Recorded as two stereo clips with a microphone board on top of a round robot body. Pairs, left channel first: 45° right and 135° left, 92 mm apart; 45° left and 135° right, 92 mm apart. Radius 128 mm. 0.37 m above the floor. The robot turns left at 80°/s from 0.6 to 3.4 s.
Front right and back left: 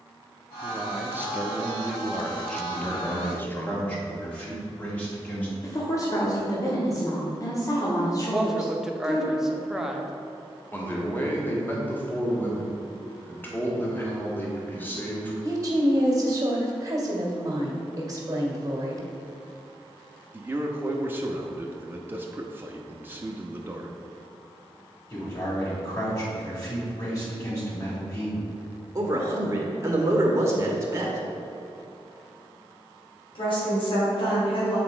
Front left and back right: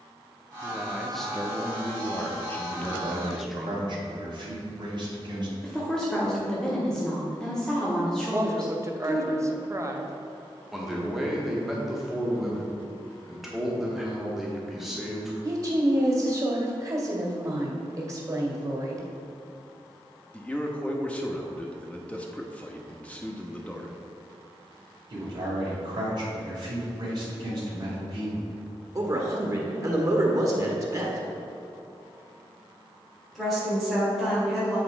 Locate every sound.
0.6 s a man speaking: 175° left, 0.8 m; by 3.7 s 50° right, 0.8 m
2.7 s a man speaking: 60° right, 1.8 m; by 5.5 s 115° right, 1.8 m
5.6 s a woman speaking: 35° right, 1.4 m
8.3 s a woman speaking: 145° right, 1.0 m
10.7 s a man speaking: 50° right, 1.4 m
15.4 s a woman speaking: straight behind, 1.9 m
20.3 s a man speaking: 105° left, 0.8 m
25.1 s a man speaking: 95° right, 2.5 m
28.9 s a man speaking: 175° right, 1.7 m
33.4 s a woman speaking: 40° right, 2 m